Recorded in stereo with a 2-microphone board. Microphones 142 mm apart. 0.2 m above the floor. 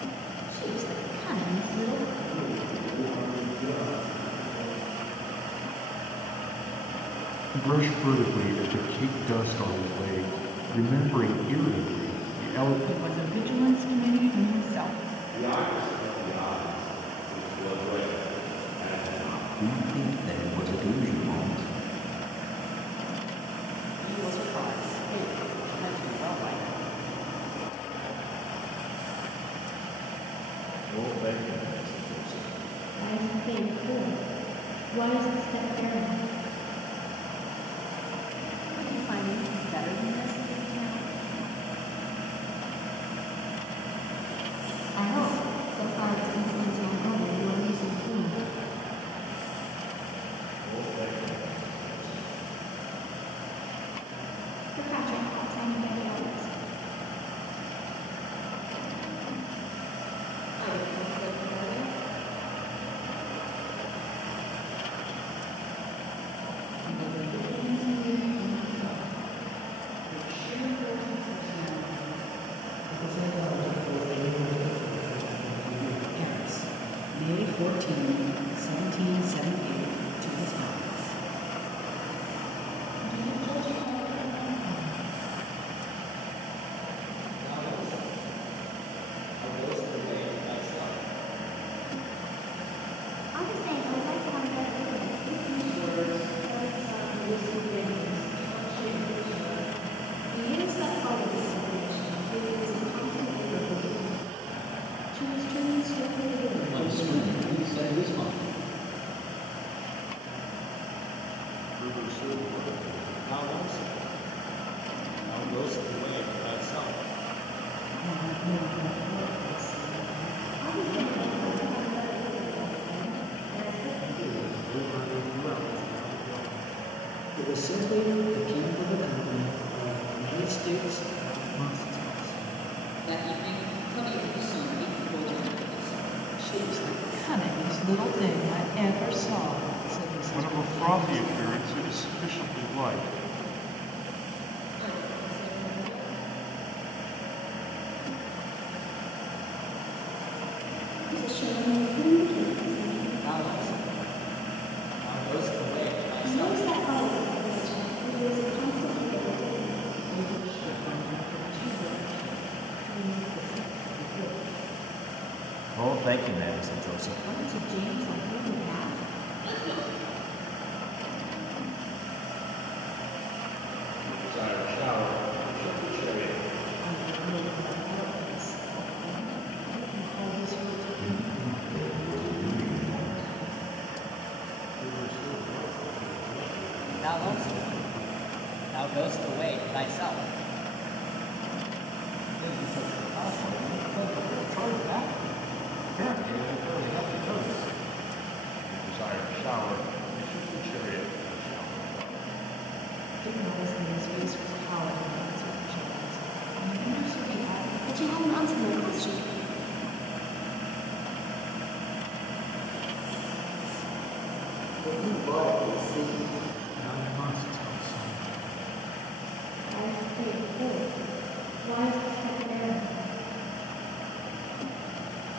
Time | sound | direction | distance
0.5 | a woman speaking | 15° left (ahead or behind) | 1.3 m
2.1 | a man speaking | 70° right (ahead or behind) | 5 m
7.5 | a man speaking | 15° left (ahead or behind) | 1.2 m
12.9 | a woman speaking | 15° right (ahead or behind) | 1.0 m
15.3 | a man speaking | 75° right (ahead or behind) | 6 m
19.6 | a man speaking | 5° left (ahead or behind) | 1.6 m
24.0 | a woman speaking | 20° right (ahead or behind) | 1.4 m
30.9 | a man speaking | 30° left (ahead or behind) | 3 m
33.0 | a woman speaking | 45° left (ahead or behind) | 2.5 m
38.8 | a woman speaking | 20° left (ahead or behind) | 1.0 m
45.0 | a woman speaking | 35° left (ahead or behind) | 1.5 m
50.6 | a man speaking | 75° right (ahead or behind) | 5 m
54.8 | a woman speaking | 50° left (ahead or behind) | 1.6 m
60.6 | a woman speaking | 60° left (ahead or behind) | 2.5 m
66.8 | a woman speaking | 65° right (ahead or behind) | 5.5 m
72.9 | a man speaking | 50° right (ahead or behind) | 3 m
76.2 | a man speaking | 60° right (ahead or behind) | 1.8 m
83.0 | a woman speaking | 50° left (ahead or behind) | 4 m
87.4 | a man speaking | 60° right (ahead or behind) | 4 m
93.3 | a woman speaking | 15° right (ahead or behind) | 1.7 m
95.2 | a woman speaking | 35° right (ahead or behind) | 6 m
100.3 | a woman speaking | 15° right (ahead or behind) | 2.5 m
105.1 | a woman speaking | 5° left (ahead or behind) | 3 m
106.7 | a man speaking | 35° right (ahead or behind) | 2 m
111.8 | a man speaking | 50° right (ahead or behind) | 1.4 m
113.3 | a man speaking | 40° left (ahead or behind) | 1.4 m
118.0 | a woman speaking | 55° left (ahead or behind) | 3.5 m
120.6 | a woman speaking | 10° right (ahead or behind) | 3 m
124.0 | a man speaking | 15° left (ahead or behind) | 2 m
127.4 | a man speaking | 50° left (ahead or behind) | 2.0 m
131.2 | a man speaking | 20° left (ahead or behind) | 1.4 m
133.1 | a man speaking | 40° left (ahead or behind) | 3.5 m
136.4 | a woman speaking | centre (ahead or behind) | 1.3 m
140.3 | a man speaking | 5° right (ahead or behind) | 1.0 m
144.8 | a woman speaking | 45° right (ahead or behind) | 3 m
151.1 | a woman speaking | 40° left (ahead or behind) | 3.5 m
153.2 | a man speaking | 30° left (ahead or behind) | 1.9 m
156.2 | a woman speaking | 30° left (ahead or behind) | 2 m
160.1 | a woman speaking | 30° right (ahead or behind) | 1.7 m
165.8 | a man speaking | 25° right (ahead or behind) | 1.0 m
167.2 | a woman speaking | 15° left (ahead or behind) | 1.8 m
169.4 | a woman speaking | 60° right (ahead or behind) | 4.5 m
174.1 | a man speaking | 65° right (ahead or behind) | 3 m
176.8 | a woman speaking | 55° right (ahead or behind) | 2.5 m
181.0 | a man speaking | 5° left (ahead or behind) | 4.5 m
184.8 | a man speaking | 35° left (ahead or behind) | 2.5 m
187.0 | a man speaking | 10° left (ahead or behind) | 1.1 m
192.4 | a man speaking | 20° right (ahead or behind) | 1.5 m
198.7 | a man speaking | 10° left (ahead or behind) | 1.0 m
203.2 | a woman speaking | 45° right (ahead or behind) | 1.6 m
207.9 | a woman speaking | centre (ahead or behind) | 2.0 m
214.8 | a man speaking | 10° left (ahead or behind) | 2.5 m
216.8 | a man speaking | 10° left (ahead or behind) | 1.3 m
219.7 | a woman speaking | 75° right (ahead or behind) | 4.5 m